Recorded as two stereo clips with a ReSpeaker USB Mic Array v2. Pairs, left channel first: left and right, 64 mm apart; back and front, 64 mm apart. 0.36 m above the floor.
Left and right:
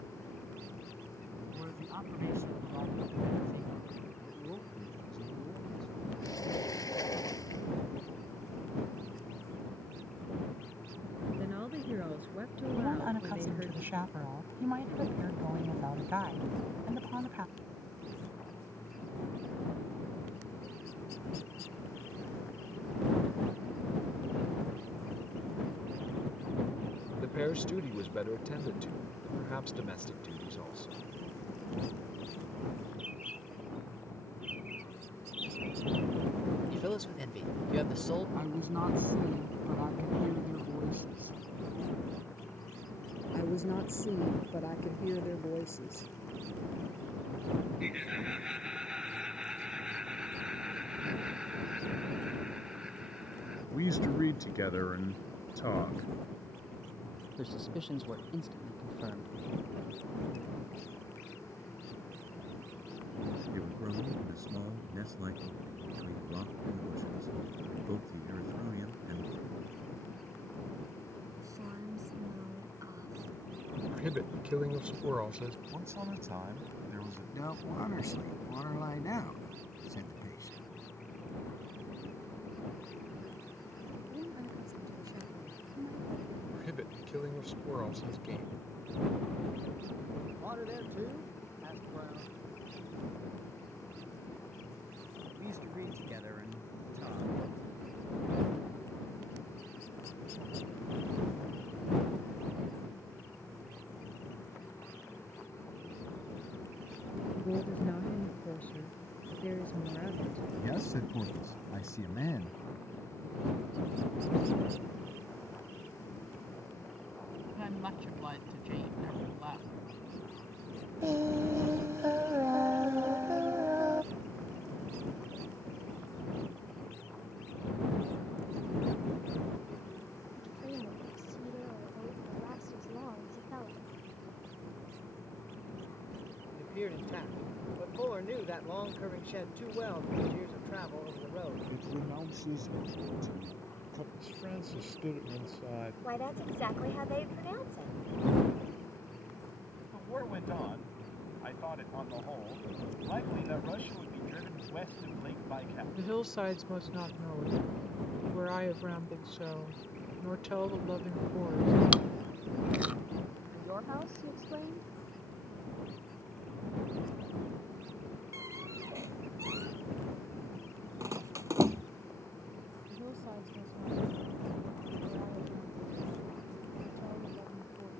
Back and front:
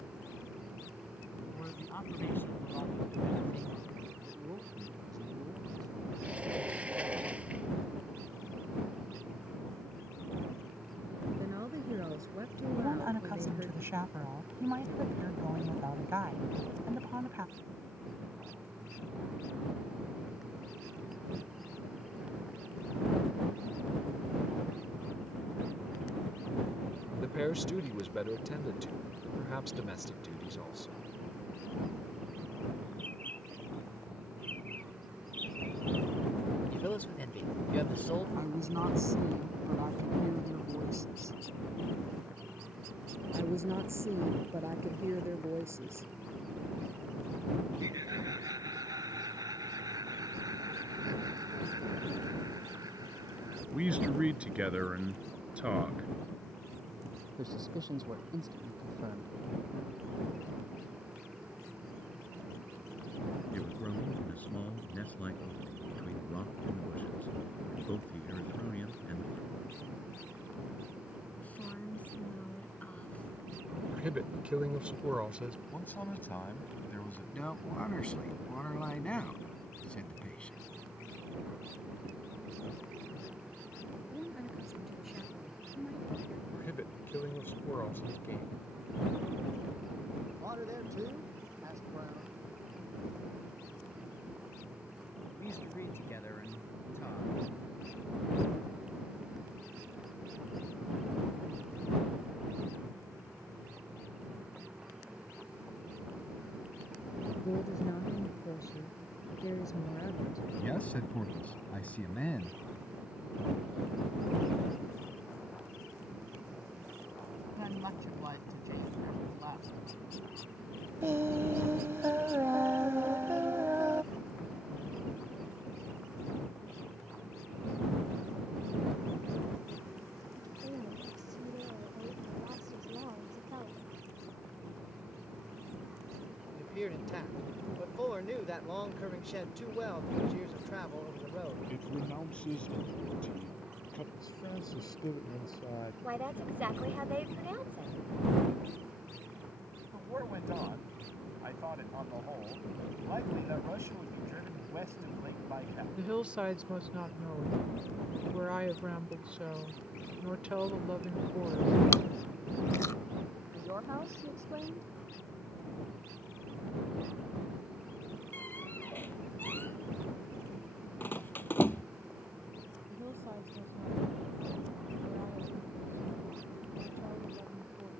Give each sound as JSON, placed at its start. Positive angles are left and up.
{"t": 1.5, "sound": "a man speaking", "azimuth_deg": -130}
{"t": 4.2, "sound": "a man speaking", "azimuth_deg": 10}
{"t": 6.2, "sound": "a sliding door", "azimuth_deg": 70}
{"t": 11.4, "sound": "a woman speaking", "azimuth_deg": -25}
{"t": 12.8, "sound": "a woman speaking", "azimuth_deg": -40}
{"t": 27.2, "sound": "a man speaking", "azimuth_deg": 85}
{"t": 33.0, "sound": "a bird", "azimuth_deg": -145}
{"t": 36.7, "sound": "a man speaking", "azimuth_deg": 160}
{"t": 38.4, "sound": "a woman speaking", "azimuth_deg": -30}
{"t": 43.3, "sound": "a woman speaking", "azimuth_deg": 45}
{"t": 47.8, "sound": "laughter", "azimuth_deg": -10}
{"t": 53.7, "sound": "a man speaking", "azimuth_deg": 70}
{"t": 57.4, "sound": "a man speaking", "azimuth_deg": -5}
{"t": 63.5, "sound": "a man speaking", "azimuth_deg": -115}
{"t": 71.4, "sound": "a woman speaking", "azimuth_deg": -115}
{"t": 73.9, "sound": "a man speaking", "azimuth_deg": -45}
{"t": 75.7, "sound": "a man speaking", "azimuth_deg": -125}
{"t": 77.3, "sound": "a man speaking", "azimuth_deg": 110}
{"t": 84.1, "sound": "a woman speaking", "azimuth_deg": -85}
{"t": 86.5, "sound": "a man speaking", "azimuth_deg": 180}
{"t": 90.4, "sound": "a man speaking", "azimuth_deg": -35}
{"t": 95.4, "sound": "a man speaking", "azimuth_deg": -130}
{"t": 107.4, "sound": "a woman speaking", "azimuth_deg": 155}
{"t": 110.6, "sound": "a man speaking", "azimuth_deg": 115}
{"t": 117.6, "sound": "a woman speaking", "azimuth_deg": -20}
{"t": 121.0, "sound": "singing", "azimuth_deg": -50}
{"t": 130.3, "sound": "a woman speaking", "azimuth_deg": -5}
{"t": 136.5, "sound": "a man speaking", "azimuth_deg": 95}
{"t": 141.7, "sound": "a man speaking", "azimuth_deg": -110}
{"t": 144.2, "sound": "a man speaking", "azimuth_deg": -175}
{"t": 146.0, "sound": "a woman speaking", "azimuth_deg": 50}
{"t": 149.9, "sound": "a man speaking", "azimuth_deg": 30}
{"t": 155.9, "sound": "a woman speaking", "azimuth_deg": -20}
{"t": 161.9, "sound": "chewing", "azimuth_deg": -155}
{"t": 163.5, "sound": "a woman speaking", "azimuth_deg": -45}
{"t": 168.3, "sound": "a squeak", "azimuth_deg": -125}
{"t": 172.9, "sound": "a woman speaking", "azimuth_deg": -50}